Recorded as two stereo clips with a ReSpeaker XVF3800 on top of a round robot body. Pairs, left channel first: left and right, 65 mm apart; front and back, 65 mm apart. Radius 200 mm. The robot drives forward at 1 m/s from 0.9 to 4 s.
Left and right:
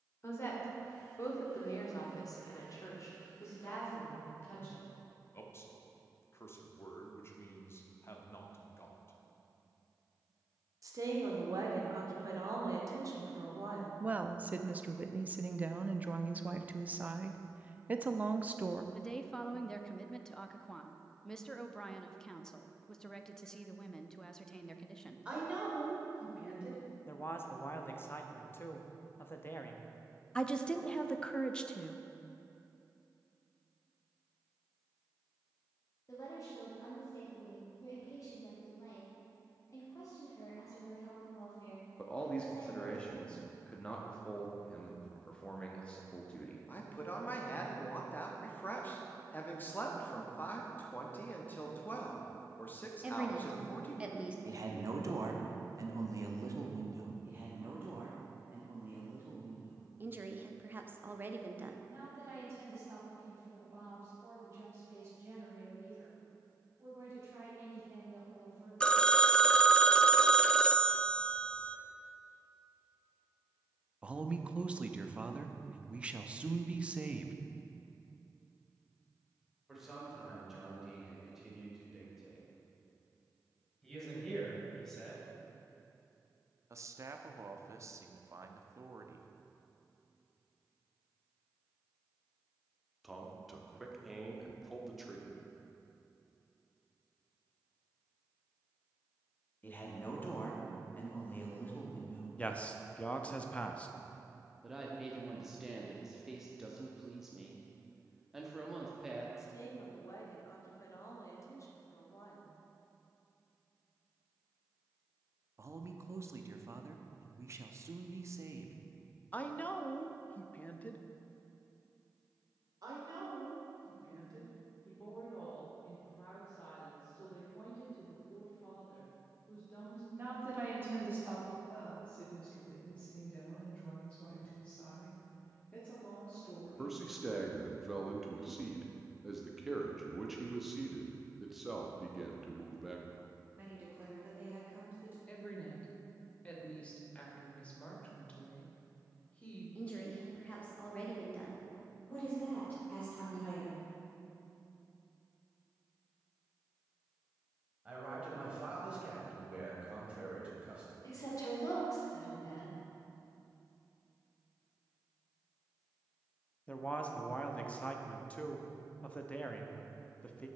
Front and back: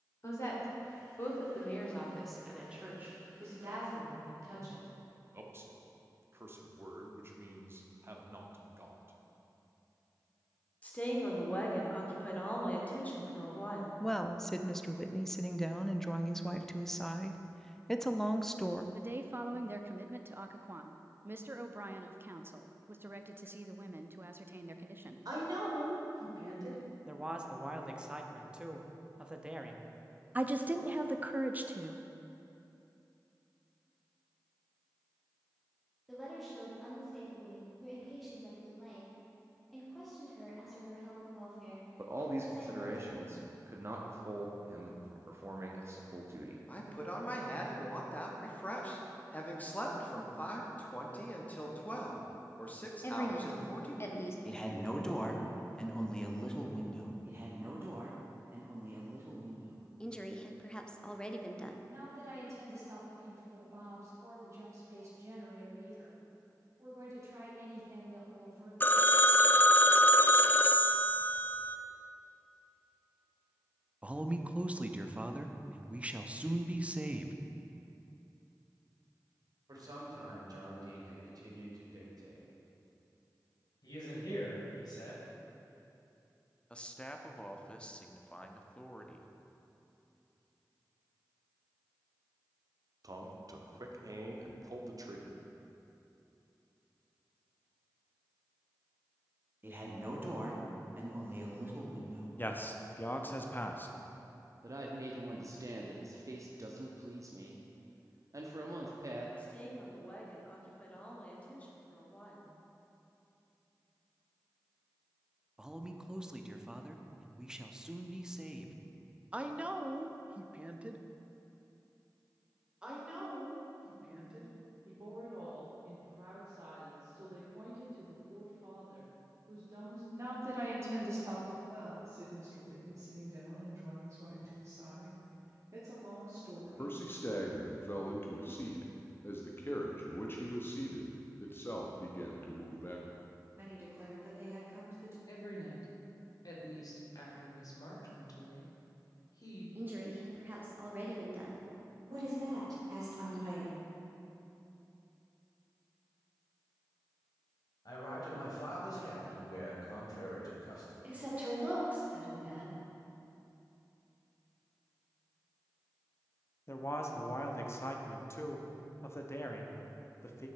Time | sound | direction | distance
0.2 | a woman speaking | 40° left | 2 m
5.3 | a man speaking | 135° left | 1.2 m
10.8 | a woman speaking | 65° right | 1.7 m
14.0 | a woman speaking | 75° right | 0.7 m
18.9 | a woman speaking | 165° left | 0.7 m
25.2 | a woman speaking | 165° right | 2.5 m
27.1 | a man speaking | 115° left | 1.0 m
30.4 | a woman speaking | 150° left | 0.7 m
36.1 | a woman speaking | 85° left | 1.9 m
42.0 | a man speaking | 155° left | 1.0 m
46.7 | a man speaking | 50° left | 1.3 m
53.0 | a woman speaking | 25° right | 1.4 m
54.5 | a man speaking | 75° right | 1.3 m
57.2 | a man speaking | 135° right | 1.2 m
60.0 | a woman speaking | 65° right | 1.0 m
61.9 | a woman speaking | 140° right | 3 m
68.8 | a phone ringing | 25° left | 0.6 m
74.0 | a man speaking | 135° right | 0.8 m
79.7 | a man speaking | 175° right | 2.5 m
83.8 | a man speaking | 5° left | 3 m
86.7 | a man speaking | 70° right | 0.9 m
93.0 | a man speaking | straight behind | 1.2 m
99.6 | a man speaking | 140° left | 1.7 m
102.4 | a man speaking | 35° left | 0.9 m
104.6 | a woman speaking | 175° right | 1.0 m
109.4 | a woman speaking | 65° left | 1.9 m
115.6 | a man speaking | 105° right | 1.0 m
119.3 | a woman speaking | 130° left | 0.8 m
122.8 | a woman speaking | 105° right | 2.5 m
124.8 | a woman speaking | 145° left | 1.7 m
130.1 | a woman speaking | 140° right | 2.5 m
131.6 | a woman speaking | 155° left | 1.9 m
136.8 | a man speaking | 5° right | 1.0 m
143.6 | a woman speaking | 140° right | 1.8 m
145.3 | a woman speaking | 20° left | 2 m
149.8 | a woman speaking | 145° left | 1.4 m
152.1 | a woman speaking | 155° left | 2.5 m
157.8 | a man speaking | 20° right | 3 m
161.0 | a woman speaking | 115° left | 2.5 m
166.7 | a man speaking | 25° left | 1.0 m